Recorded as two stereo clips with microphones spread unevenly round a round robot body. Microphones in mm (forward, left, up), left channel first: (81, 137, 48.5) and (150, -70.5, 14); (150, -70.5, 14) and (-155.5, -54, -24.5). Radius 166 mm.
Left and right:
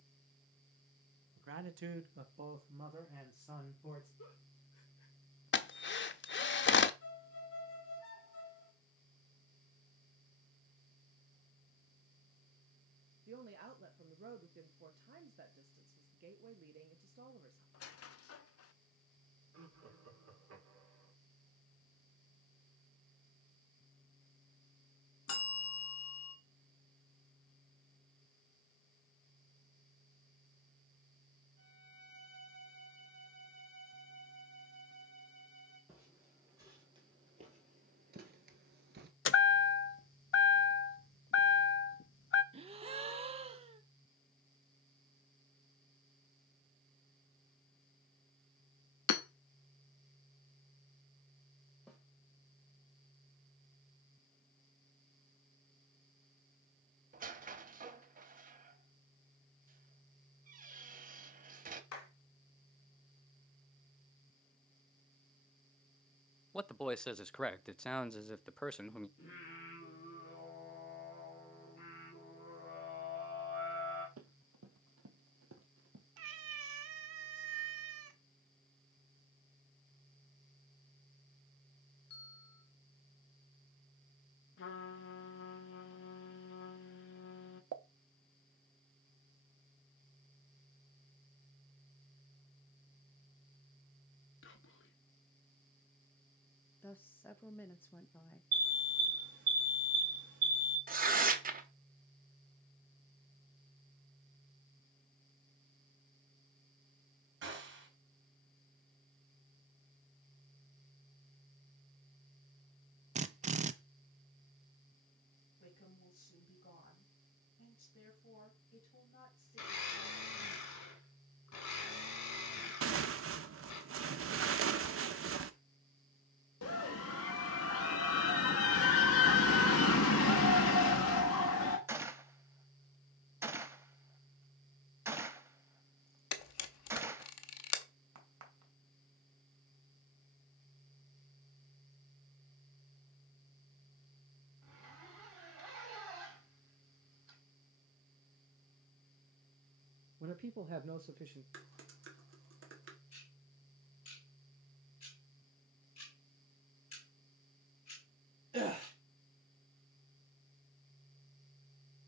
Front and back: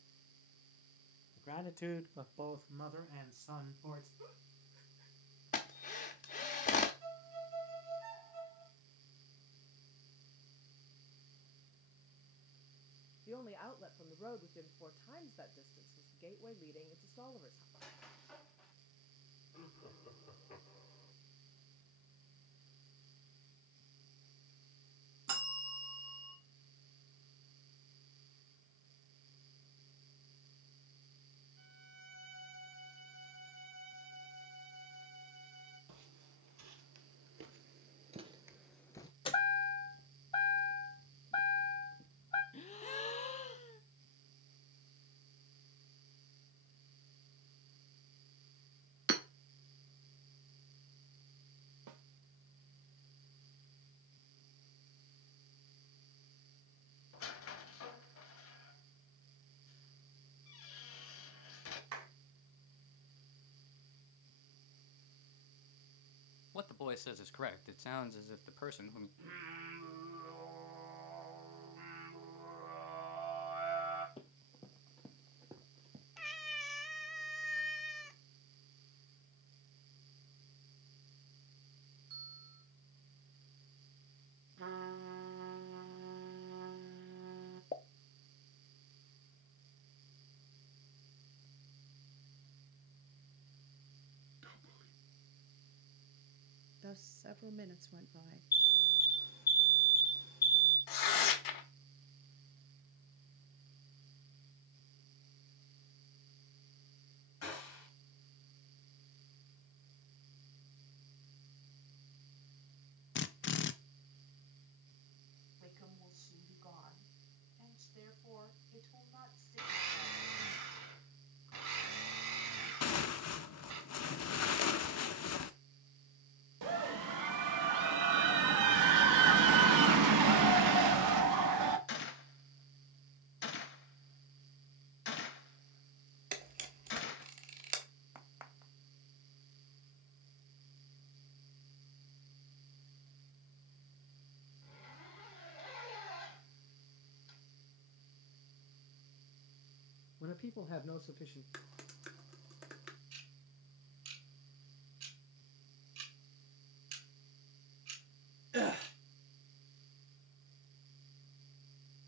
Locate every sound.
1.4 s a man speaking: 70° right, 1.0 m; by 4.1 s 165° right, 1.8 m
4.2 s a giggle: 150° left, 3 m
5.5 s a drill: 65° left, 0.8 m
7.0 s a violin: 155° left, 3 m
13.3 s a woman speaking: 90° right, 0.7 m
17.7 s a squeak: 85° left, 0.7 m
19.5 s laughter: 75° right, 3 m
25.3 s a bell: 145° left, 2 m
31.6 s a violin: 135° right, 2.0 m
35.9 s footsteps: 160° right, 1.7 m; by 39.1 s 60° right, 0.9 m
39.2 s a chime: 75° left, 0.6 m
42.5 s a gasp: 65° right, 0.7 m
49.1 s hammering: 115° left, 0.8 m
51.9 s a snare drum: 170° right, 0.7 m
57.1 s a squeak: 20° right, 0.9 m
61.9 s a clap: 130° left, 3 m
66.5 s a man speaking: 15° left, 0.5 m
69.2 s singing: 175° left, 2.5 m
74.2 s running footsteps: 70° right, 1.6 m; by 76.0 s 120° right, 1.1 m
76.2 s a cat meowing: 90° right, 0.7 m
82.1 s a bell: 130° left, 3 m
84.6 s a trumpet: 135° left, 0.7 m
87.7 s a pop: 70° right, 0.6 m
94.4 s whispering: 140° left, 1.3 m
96.8 s a woman speaking: 160° right, 0.6 m
98.5 s an alarm: 65° right, 2.5 m
100.9 s tearing paper: 15° right, 1.2 m
107.4 s a gunshot: 40° right, 3.5 m
113.2 s a drill: 50° right, 0.7 m
115.6 s a woman speaking: 175° left, 4 m
119.6 s a blender: 130° left, 3 m
122.8 s tearing paper: 45° right, 0.9 m
126.6 s a scream: 150° left, 1.3 m
131.9 s a gunshot: 15° left, 0.8 m
136.3 s a camera shutter: 110° left, 0.7 m
138.2 s a crack: 100° right, 1.8 m
144.6 s a zipper: 65° right, 4 m
150.2 s a man speaking: 50° right, 0.7 m
151.5 s typing on a keyboard: 100° right, 1.6 m
153.1 s ticking: straight behind, 3.5 m
158.5 s a gasp: 135° right, 2.0 m